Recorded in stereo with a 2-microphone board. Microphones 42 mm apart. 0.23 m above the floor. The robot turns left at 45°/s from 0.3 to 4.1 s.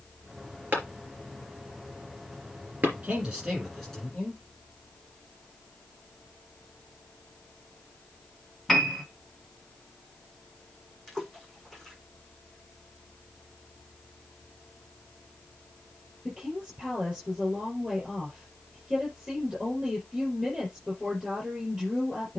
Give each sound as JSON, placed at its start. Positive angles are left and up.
{"t": 0.7, "sound": "a clap", "side_deg": -40, "distance_m": 3.5}
{"t": 3.0, "sound": "a man speaking", "azimuth_deg": -145, "distance_m": 7.5}
{"t": 8.7, "sound": "a piano", "side_deg": 5, "distance_m": 1.8}
{"t": 11.1, "sound": "a splash", "side_deg": 5, "distance_m": 6.0}
{"t": 16.2, "sound": "a woman speaking", "side_deg": 0, "distance_m": 4.5}